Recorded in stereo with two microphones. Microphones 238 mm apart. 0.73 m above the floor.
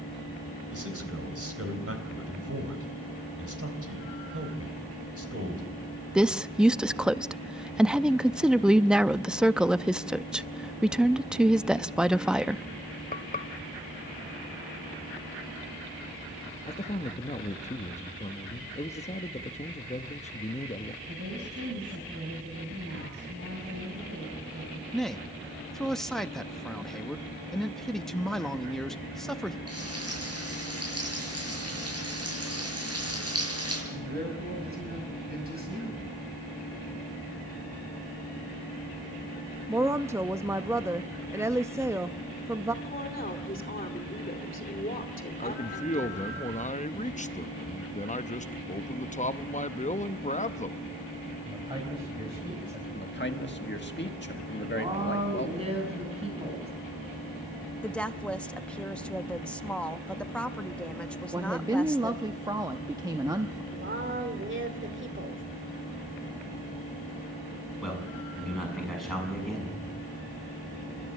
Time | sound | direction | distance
0.7 | a man speaking | 75° right (ahead or behind) | 3.5 m
6.2 | a woman speaking | 5° right (ahead or behind) | 0.5 m
13.1 | frying | 40° left (ahead or behind) | 0.9 m
16.7 | a man speaking | 30° left (ahead or behind) | 0.8 m
21.1 | a woman speaking | 75° right (ahead or behind) | 4 m
24.9 | a man speaking | centre (ahead or behind) | 0.7 m
29.7 | frying | 85° right | 7.5 m
33.9 | a man speaking | 45° right (ahead or behind) | 5 m
39.7 | a woman speaking | 10° right (ahead or behind) | 0.5 m
42.8 | a woman speaking | 35° left (ahead or behind) | 2.5 m
45.4 | a man speaking | 30° left (ahead or behind) | 0.7 m
51.5 | a man speaking | 20° right (ahead or behind) | 5 m
52.9 | a man speaking | 50° left (ahead or behind) | 1.6 m
54.6 | a woman speaking | 25° right (ahead or behind) | 5 m
57.8 | a woman speaking | 5° left (ahead or behind) | 0.7 m
61.3 | a woman speaking | 15° right (ahead or behind) | 0.7 m
63.7 | a woman speaking | 55° right (ahead or behind) | 2.0 m
67.8 | a man speaking | centre (ahead or behind) | 8 m